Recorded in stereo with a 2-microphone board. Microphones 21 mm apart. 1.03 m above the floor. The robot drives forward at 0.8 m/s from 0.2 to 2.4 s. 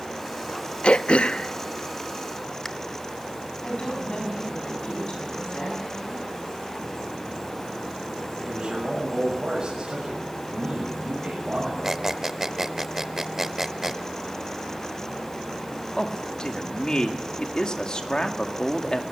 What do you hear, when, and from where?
0.8 s throat clearing: 50° left (ahead or behind), 0.5 m; by 2.7 s 20° left (ahead or behind), 1.2 m
3.6 s a woman speaking: 45° left (ahead or behind), 9.5 m
8.4 s a man speaking: 35° right (ahead or behind), 7 m
11.8 s a squeak: 20° right (ahead or behind), 0.8 m
16.0 s a man speaking: 40° left (ahead or behind), 2 m